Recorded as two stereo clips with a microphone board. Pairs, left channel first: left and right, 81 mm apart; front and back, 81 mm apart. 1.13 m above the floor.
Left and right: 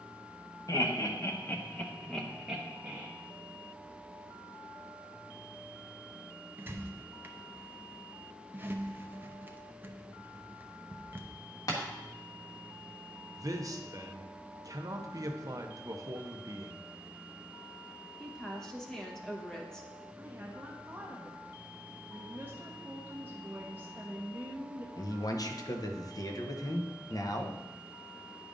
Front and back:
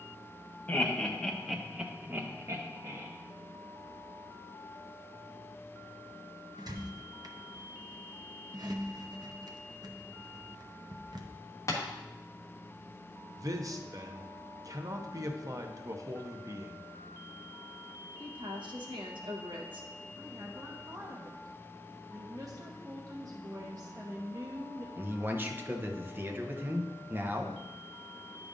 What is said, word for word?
This, then, cannot be applied to a holy being. He passed his hand over it. I had not thought of it. And Mister Fulton's voice and a new... And he wants you to go to the theater with him? Now?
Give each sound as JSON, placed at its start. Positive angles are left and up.
{"t": 0.7, "sound": "laughter", "azimuth_deg": 65, "distance_m": 1.0}
{"t": 6.6, "sound": "a squeak", "azimuth_deg": -155, "distance_m": 0.6}
{"t": 11.7, "sound": "tapping", "azimuth_deg": 50, "distance_m": 1.3}
{"t": 13.3, "sound": "a man speaking", "azimuth_deg": -135, "distance_m": 0.7}
{"t": 18.2, "sound": "a woman speaking", "azimuth_deg": 175, "distance_m": 1.2}
{"t": 20.2, "sound": "a woman speaking", "azimuth_deg": -155, "distance_m": 1.0}
{"t": 25.0, "sound": "a man speaking", "azimuth_deg": 120, "distance_m": 0.7}